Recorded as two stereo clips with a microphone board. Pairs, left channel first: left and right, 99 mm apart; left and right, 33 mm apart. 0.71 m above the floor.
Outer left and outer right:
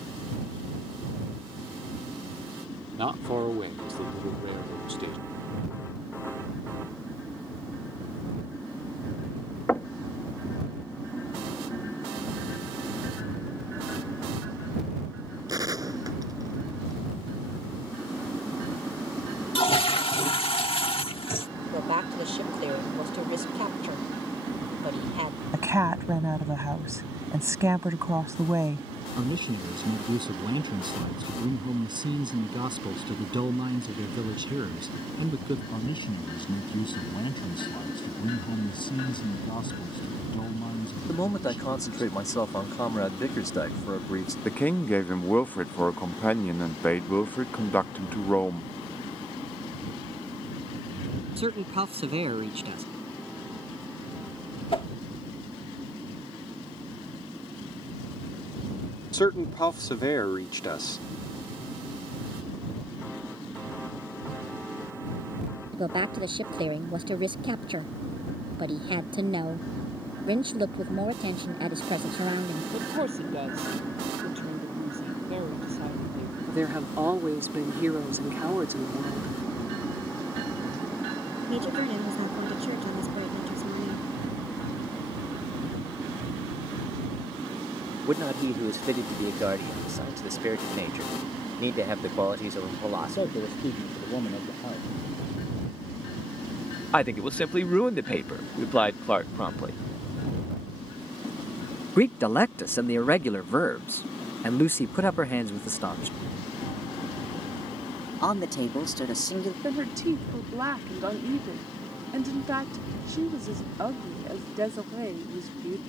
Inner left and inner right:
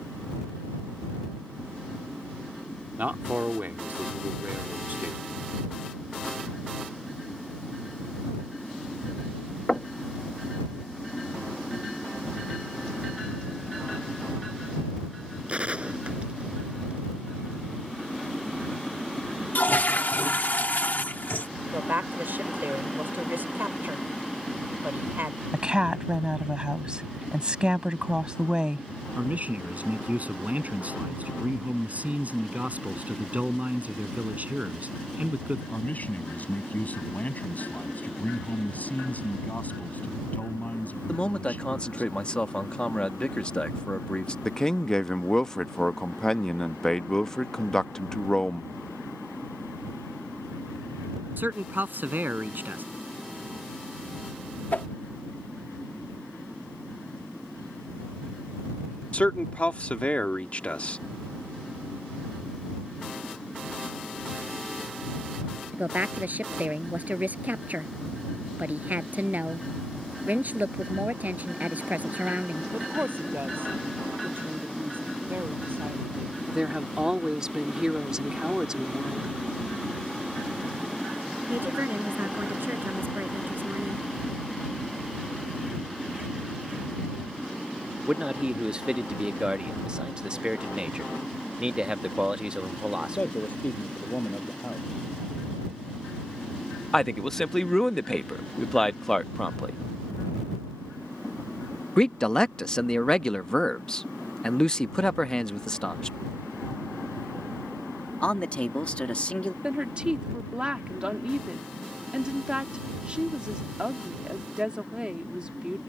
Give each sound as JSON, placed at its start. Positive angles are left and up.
{"t": 3.0, "sound": "a man speaking", "side_deg": -65}
{"t": 9.7, "sound": "knocking", "side_deg": 15}
{"t": 15.5, "sound": "a gunshot", "side_deg": -35}
{"t": 19.6, "sound": "a toilet flushing", "side_deg": 60}
{"t": 21.6, "sound": "a woman speaking", "side_deg": -70}
{"t": 25.5, "sound": "a woman speaking", "side_deg": -25}
{"t": 29.1, "sound": "a man speaking", "side_deg": -45}
{"t": 35.7, "sound": "a man speaking", "side_deg": 50}
{"t": 41.1, "sound": "a man speaking", "side_deg": 30}
{"t": 44.5, "sound": "a man speaking", "side_deg": 15}
{"t": 51.4, "sound": "a man speaking", "side_deg": -70}
{"t": 54.7, "sound": "a whoosh", "side_deg": 60}
{"t": 59.1, "sound": "a man speaking", "side_deg": 40}
{"t": 65.7, "sound": "a woman speaking", "side_deg": -55}
{"t": 72.7, "sound": "a woman speaking", "side_deg": -80}
{"t": 76.5, "sound": "a woman speaking", "side_deg": -25}
{"t": 81.5, "sound": "a woman speaking", "side_deg": -80}
{"t": 88.1, "sound": "a man speaking", "side_deg": -30}
{"t": 93.0, "sound": "a man speaking", "side_deg": 45}
{"t": 96.9, "sound": "a man speaking", "side_deg": 10}
{"t": 102.0, "sound": "a man speaking", "side_deg": 20}
{"t": 108.2, "sound": "a man speaking", "side_deg": 40}
{"t": 109.6, "sound": "a woman speaking", "side_deg": -30}